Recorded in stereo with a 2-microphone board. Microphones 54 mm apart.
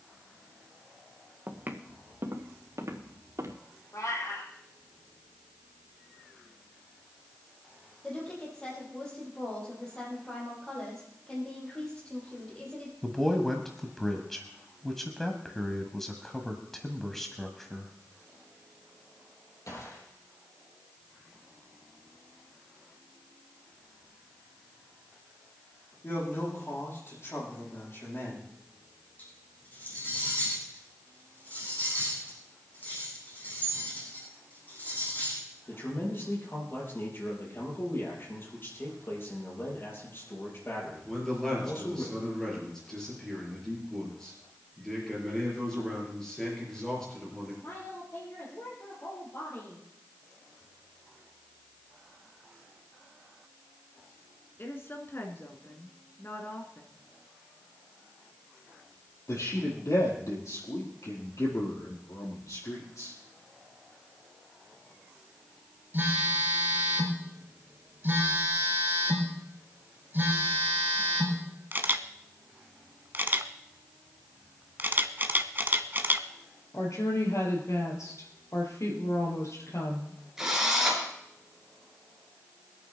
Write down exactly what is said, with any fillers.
Wow. The duplicate set of worsted balls of the seven primal colors can be increased to include easily. The boy went to the bridge, which at that period was a covered timber structure. You have no cause to trouble about your men. The tremendously complex nature of the chemical reactions which take place in the lead-acid storage battery. When the last of the southern regiments disappeared in the deep woods, Dick and many of those around him sank exhausted upon the... My little finger is worth her whole body. It is sometimes open, not often. The sheeted dead did squeak and gibber in the Roman streets. Our journey had advanced. Our feet were almost come.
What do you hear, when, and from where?
1.5 s footsteps: 25° right (ahead or behind), 2.5 m; by 3.6 s 65° right (ahead or behind), 4.5 m
3.9 s a cat meowing: 80° left, 3.5 m
8.0 s a woman speaking: 15° left (ahead or behind), 7 m
13.0 s a man speaking: 5° left (ahead or behind), 1.4 m
19.7 s a gunshot: 65° left (ahead or behind), 5 m
26.0 s a man speaking: 40° left (ahead or behind), 8 m
29.2 s cutlery clinking: 30° left (ahead or behind), 6.5 m
35.7 s a man speaking: 40° left (ahead or behind), 7 m
41.0 s a man speaking: 10° left (ahead or behind), 5 m
47.6 s a woman speaking: 40° left (ahead or behind), 5.5 m
54.6 s a woman speaking: 45° left (ahead or behind), 2 m
59.3 s a man speaking: 75° left (ahead or behind), 4.5 m
65.9 s a phone buzzing: 40° right (ahead or behind), 4.5 m
71.7 s a camera shutter: 40° right (ahead or behind), 1.0 m
76.7 s a woman speaking: 70° left (ahead or behind), 4.5 m
80.4 s a drill: 10° right (ahead or behind), 3.5 m